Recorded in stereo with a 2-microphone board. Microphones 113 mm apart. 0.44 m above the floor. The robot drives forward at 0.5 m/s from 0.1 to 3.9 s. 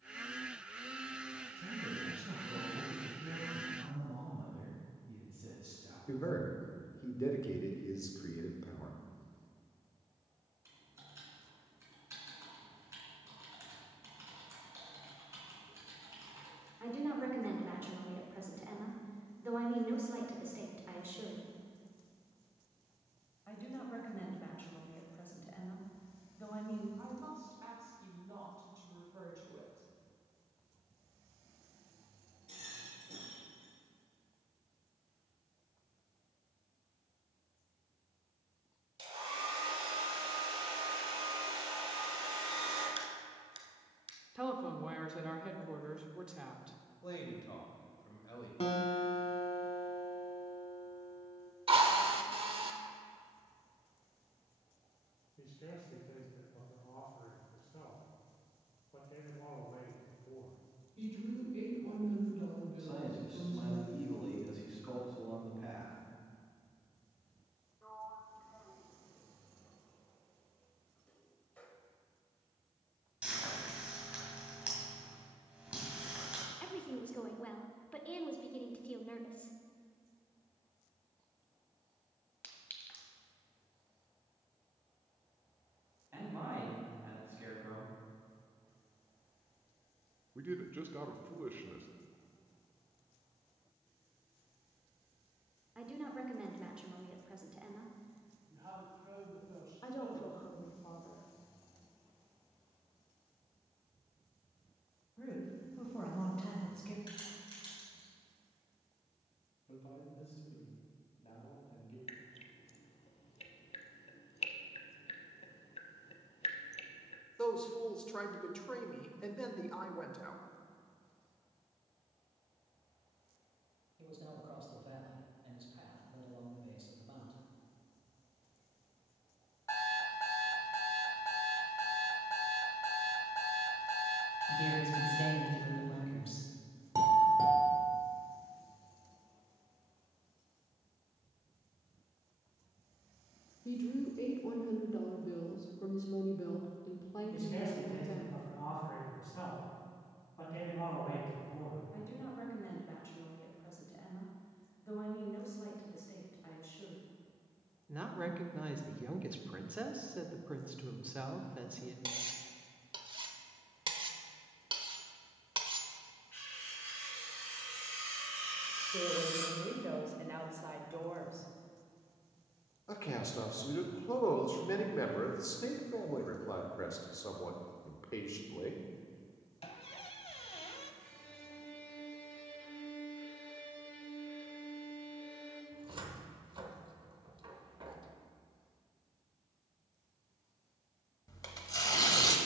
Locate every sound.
1.6 s a man speaking: 65° right (ahead or behind), 2 m; by 6.0 s 60° right (ahead or behind), 2.5 m
6.1 s a man speaking: 30° left (ahead or behind), 1.1 m
10.7 s typing on a keyboard: 25° right (ahead or behind), 3 m
16.8 s a woman speaking: 20° right (ahead or behind), 1.4 m
23.5 s a woman speaking: 20° left (ahead or behind), 2 m
27.0 s a woman speaking: 35° right (ahead or behind), 2.5 m
32.5 s a rattle: 80° right, 2.5 m
39.0 s a hair dryer: 50° right (ahead or behind), 3 m
43.0 s a crack: 60° right (ahead or behind), 1.1 m
44.4 s a woman speaking: 10° right (ahead or behind), 0.9 m
47.0 s a man speaking: 35° left (ahead or behind), 1.6 m
48.6 s a guitar: 65° left (ahead or behind), 0.9 m
51.7 s a drill: 55° right (ahead or behind), 0.8 m
55.4 s a man speaking: 40° left (ahead or behind), 1.3 m
61.0 s a woman speaking: 75° right (ahead or behind), 4 m
62.8 s a man speaking: 5° right (ahead or behind), 3.5 m
67.8 s a sliding door: 15° left (ahead or behind), 0.9 m
73.2 s frying: 10° right (ahead or behind), 2.5 m
76.6 s a woman speaking: 15° left (ahead or behind), 0.9 m
82.4 s a clink: 20° left (ahead or behind), 1.2 m
86.1 s a man speaking: 20° right (ahead or behind), 4 m
90.3 s a man speaking: 20° right (ahead or behind), 0.7 m
95.8 s a woman speaking: 10° right (ahead or behind), 0.9 m
98.5 s a woman speaking: 35° right (ahead or behind), 2 m
99.8 s a woman speaking: 35° left (ahead or behind), 0.8 m
105.2 s a woman speaking: 15° left (ahead or behind), 1.9 m
107.1 s a crack: 45° left (ahead or behind), 4 m
109.7 s a man speaking: 70° left (ahead or behind), 2.5 m
112.1 s dripping: 75° left (ahead or behind), 0.7 m
117.4 s a woman speaking: 5° left (ahead or behind), 1.1 m
124.0 s a man speaking: 60° right (ahead or behind), 2.5 m
129.7 s an alarm clock: 25° left (ahead or behind), 1.4 m
134.5 s a woman speaking: 60° left (ahead or behind), 2.5 m
136.9 s a doorbell: 35° right (ahead or behind), 2 m
143.7 s a woman speaking: 30° left (ahead or behind), 0.9 m
147.3 s a man speaking: 30° left (ahead or behind), 4 m
151.9 s a woman speaking: 25° left (ahead or behind), 3 m
157.9 s a woman speaking: 15° right (ahead or behind), 0.8 m
162.1 s cutlery clinking: 45° right (ahead or behind), 0.7 m
166.3 s cutlery clinking: 20° left (ahead or behind), 3.5 m
168.9 s a woman speaking: 25° right (ahead or behind), 1.3 m
172.9 s a man speaking: 30° left (ahead or behind), 0.9 m
179.6 s a squeak: 60° left (ahead or behind), 0.5 m
181.0 s a violin: 15° left (ahead or behind), 1.4 m
185.7 s a cupboard door: 45° right (ahead or behind), 0.8 m
191.3 s tearing paper: 35° left (ahead or behind), 0.9 m